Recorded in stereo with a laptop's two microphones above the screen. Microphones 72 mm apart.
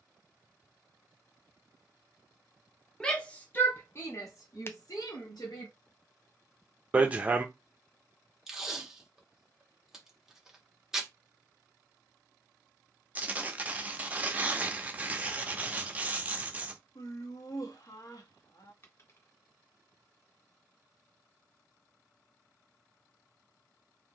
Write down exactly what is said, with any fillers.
Mister Penis, you seem to be... Sledgehammer.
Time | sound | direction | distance
3.0 | a shout | 10° left (ahead or behind) | 1.1 m
4.7 | a finger snap | 35° left (ahead or behind) | 0.5 m
6.9 | hammering | 20° right (ahead or behind) | 0.6 m
8.5 | tape being pulled | 5° right (ahead or behind) | 1.7 m
13.2 | tearing paper | 20° right (ahead or behind) | 0.6 m
16.9 | laughter | 55° left (ahead or behind) | 1.5 m
18.8 | a dropped coin | 35° left (ahead or behind) | 1.7 m